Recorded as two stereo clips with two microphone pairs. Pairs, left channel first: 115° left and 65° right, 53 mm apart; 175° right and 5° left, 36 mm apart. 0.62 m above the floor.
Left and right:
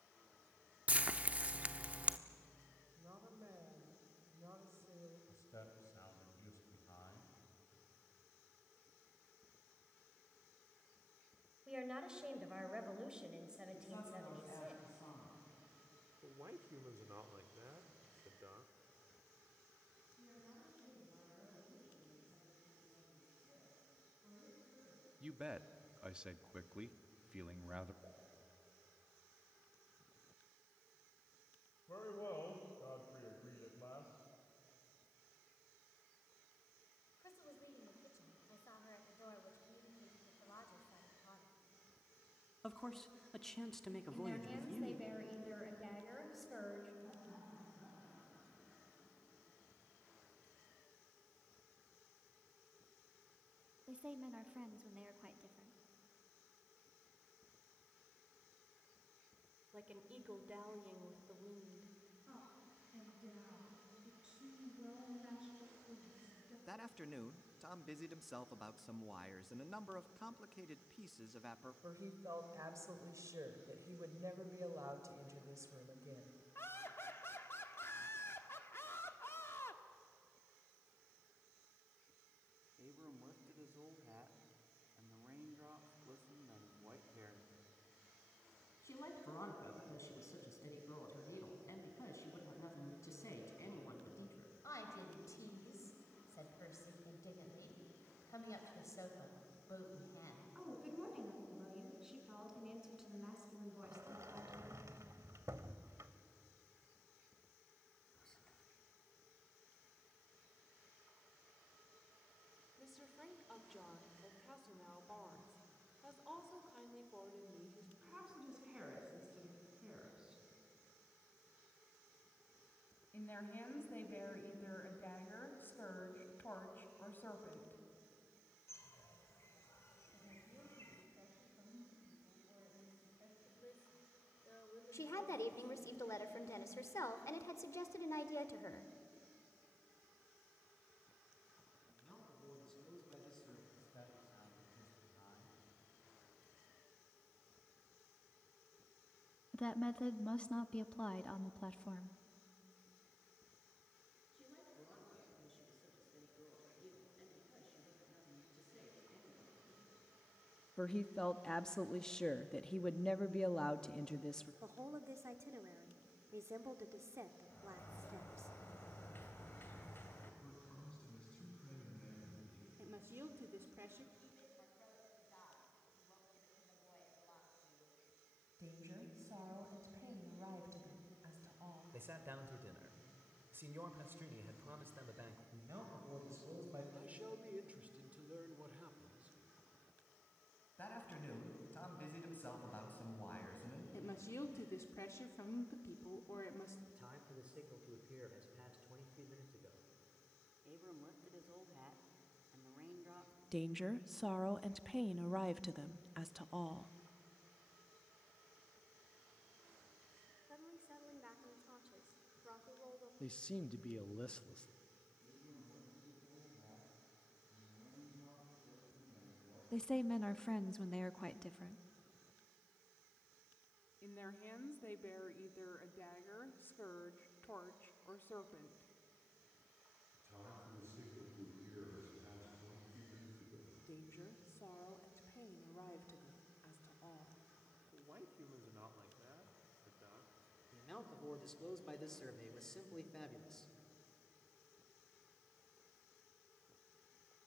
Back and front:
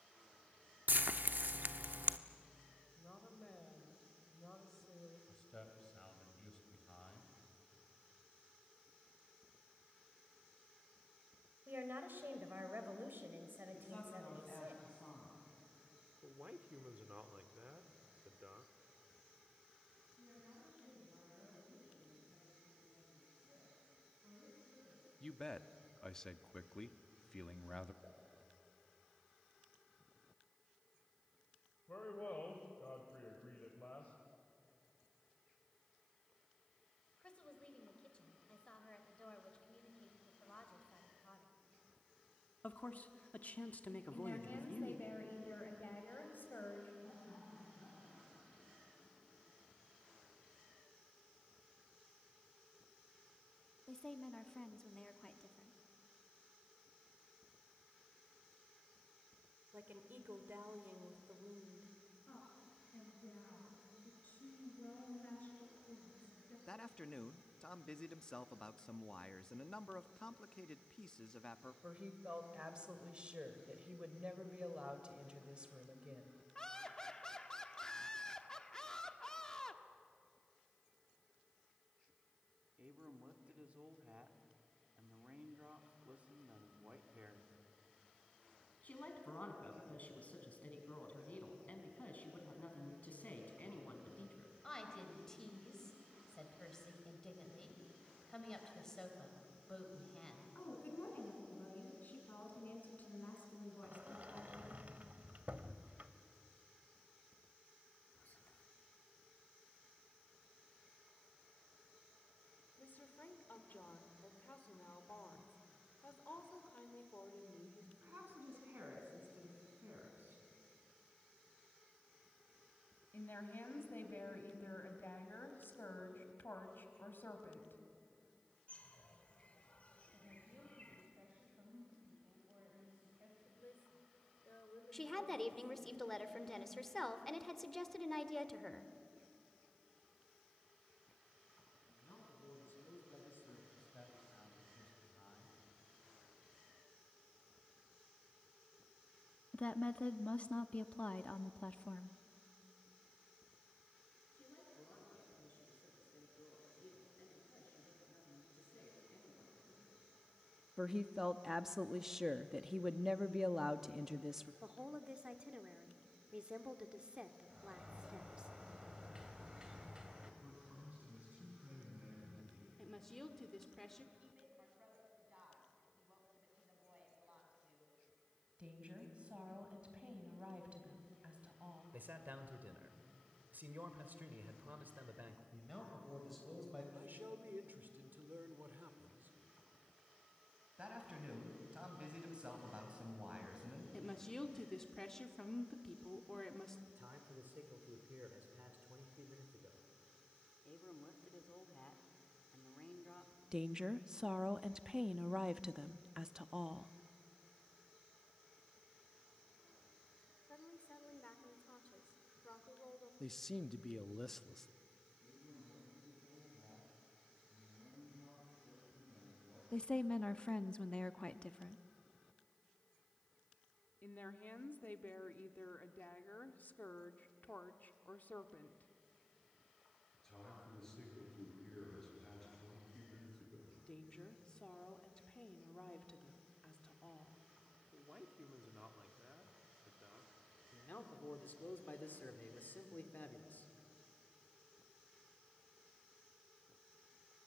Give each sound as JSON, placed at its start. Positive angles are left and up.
{"t": 0.9, "sound": "frying", "azimuth_deg": -5, "distance_m": 0.8}
{"t": 3.0, "sound": "a woman speaking", "azimuth_deg": -100, "distance_m": 2.5}
{"t": 5.3, "sound": "a man speaking", "azimuth_deg": 110, "distance_m": 3.5}
{"t": 11.7, "sound": "a woman speaking", "azimuth_deg": 10, "distance_m": 3.0}
{"t": 13.7, "sound": "a woman speaking", "azimuth_deg": 130, "distance_m": 4.0}
{"t": 16.2, "sound": "a man speaking", "azimuth_deg": -40, "distance_m": 1.3}
{"t": 20.2, "sound": "a woman speaking", "azimuth_deg": 0, "distance_m": 6.5}
{"t": 25.2, "sound": "a man speaking", "azimuth_deg": -120, "distance_m": 0.8}
{"t": 28.0, "sound": "a pop", "azimuth_deg": -70, "distance_m": 8.5}
{"t": 31.9, "sound": "a man speaking", "azimuth_deg": 140, "distance_m": 2.5}
{"t": 37.2, "sound": "a woman speaking", "azimuth_deg": 125, "distance_m": 2.5}
{"t": 42.6, "sound": "a man speaking", "azimuth_deg": -160, "distance_m": 1.1}
{"t": 44.1, "sound": "a woman speaking", "azimuth_deg": -155, "distance_m": 4.0}
{"t": 47.0, "sound": "laughter", "azimuth_deg": 175, "distance_m": 8.5}
{"t": 53.9, "sound": "a woman speaking", "azimuth_deg": -115, "distance_m": 1.3}
{"t": 59.7, "sound": "a woman speaking", "azimuth_deg": 0, "distance_m": 2.0}
{"t": 62.3, "sound": "a woman speaking", "azimuth_deg": -140, "distance_m": 8.5}
{"t": 66.7, "sound": "a man speaking", "azimuth_deg": -150, "distance_m": 0.6}
{"t": 71.8, "sound": "a woman speaking", "azimuth_deg": -55, "distance_m": 2.5}
{"t": 76.5, "sound": "laughter", "azimuth_deg": 120, "distance_m": 1.6}
{"t": 82.8, "sound": "a man speaking", "azimuth_deg": -35, "distance_m": 1.8}
{"t": 88.8, "sound": "a woman speaking", "azimuth_deg": 140, "distance_m": 4.5}
{"t": 94.6, "sound": "a woman speaking", "azimuth_deg": 110, "distance_m": 3.5}
{"t": 100.5, "sound": "a woman speaking", "azimuth_deg": -145, "distance_m": 5.5}
{"t": 103.8, "sound": "a sliding door", "azimuth_deg": -40, "distance_m": 0.9}
{"t": 108.1, "sound": "whispering", "azimuth_deg": -170, "distance_m": 1.7}
{"t": 112.8, "sound": "a woman speaking", "azimuth_deg": -155, "distance_m": 2.0}
{"t": 118.0, "sound": "a woman speaking", "azimuth_deg": 10, "distance_m": 5.5}
{"t": 123.1, "sound": "a woman speaking", "azimuth_deg": 165, "distance_m": 3.5}
{"t": 128.7, "sound": "a bird", "azimuth_deg": 135, "distance_m": 3.0}
{"t": 130.1, "sound": "a woman speaking", "azimuth_deg": -25, "distance_m": 4.0}
{"t": 133.4, "sound": "a woman speaking", "azimuth_deg": 170, "distance_m": 3.0}
{"t": 134.9, "sound": "a woman speaking", "azimuth_deg": 105, "distance_m": 1.5}
{"t": 141.9, "sound": "a man speaking", "azimuth_deg": -165, "distance_m": 6.5}
{"t": 143.7, "sound": "a man speaking", "azimuth_deg": 115, "distance_m": 4.0}
{"t": 149.5, "sound": "a woman speaking", "azimuth_deg": 175, "distance_m": 0.6}
{"t": 154.3, "sound": "a woman speaking", "azimuth_deg": -155, "distance_m": 9.5}
{"t": 160.8, "sound": "a woman speaking", "azimuth_deg": 55, "distance_m": 0.6}
{"t": 164.6, "sound": "a woman speaking", "azimuth_deg": -50, "distance_m": 1.3}
{"t": 167.5, "sound": "a sliding door", "azimuth_deg": 70, "distance_m": 2.5}
{"t": 170.4, "sound": "a man speaking", "azimuth_deg": 45, "distance_m": 6.0}
{"t": 172.8, "sound": "a woman speaking", "azimuth_deg": -95, "distance_m": 1.3}
{"t": 174.2, "sound": "a woman speaking", "azimuth_deg": 55, "distance_m": 5.0}
{"t": 178.6, "sound": "a woman speaking", "azimuth_deg": -50, "distance_m": 4.0}
{"t": 181.9, "sound": "a man speaking", "azimuth_deg": -20, "distance_m": 2.0}
{"t": 185.5, "sound": "a man speaking", "azimuth_deg": -90, "distance_m": 3.5}
{"t": 186.9, "sound": "a man speaking", "azimuth_deg": -5, "distance_m": 1.9}
{"t": 190.8, "sound": "a man speaking", "azimuth_deg": 60, "distance_m": 3.5}
{"t": 193.9, "sound": "a woman speaking", "azimuth_deg": 110, "distance_m": 1.2}
{"t": 196.9, "sound": "a man speaking", "azimuth_deg": 0, "distance_m": 2.0}
{"t": 200.7, "sound": "a man speaking", "azimuth_deg": -120, "distance_m": 1.7}
{"t": 203.5, "sound": "a woman speaking", "azimuth_deg": 10, "distance_m": 0.5}
{"t": 210.5, "sound": "a woman speaking", "azimuth_deg": -135, "distance_m": 1.6}
{"t": 213.2, "sound": "a man speaking", "azimuth_deg": 125, "distance_m": 0.5}
{"t": 215.2, "sound": "a man speaking", "azimuth_deg": -60, "distance_m": 9.5}
{"t": 219.7, "sound": "a woman speaking", "azimuth_deg": 180, "distance_m": 0.6}
{"t": 224.0, "sound": "a woman speaking", "azimuth_deg": 160, "distance_m": 1.1}
{"t": 230.1, "sound": "a man speaking", "azimuth_deg": -100, "distance_m": 10.0}
{"t": 233.9, "sound": "a woman speaking", "azimuth_deg": 125, "distance_m": 1.7}
{"t": 237.9, "sound": "a man speaking", "azimuth_deg": -60, "distance_m": 1.6}
{"t": 240.7, "sound": "a man speaking", "azimuth_deg": -165, "distance_m": 2.0}